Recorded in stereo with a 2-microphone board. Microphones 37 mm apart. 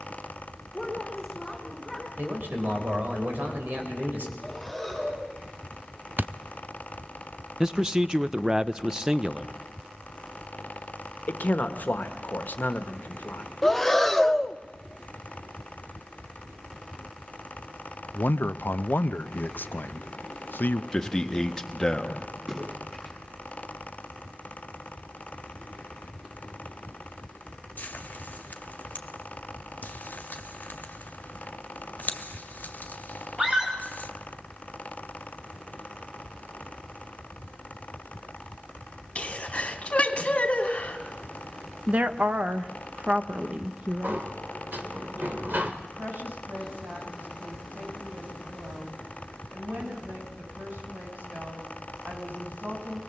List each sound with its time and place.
0.7 s a woman speaking: 10° right (ahead or behind), 9 m
2.2 s a man speaking: 70° right (ahead or behind), 6 m
4.4 s breathing: 5° left (ahead or behind), 8.5 m
6.2 s a thud: 60° right (ahead or behind), 0.6 m
7.6 s a man speaking: 20° right (ahead or behind), 0.8 m
11.3 s a man speaking: 60° left (ahead or behind), 1.6 m
13.6 s breathing: 10° left (ahead or behind), 0.7 m
18.1 s a man speaking: 70° left (ahead or behind), 0.6 m
20.9 s a man speaking: 20° left (ahead or behind), 1.7 m
22.5 s a splash: 10° right (ahead or behind), 6.5 m
27.8 s frying: 55° left (ahead or behind), 1.9 m
33.4 s a scream: 25° right (ahead or behind), 7.5 m
39.1 s a sneeze: 40° left (ahead or behind), 3 m
41.9 s a woman speaking: 45° right (ahead or behind), 1.1 m
44.0 s a sliding door: 65° right (ahead or behind), 1.9 m
45.8 s a woman speaking: 85° right, 8.5 m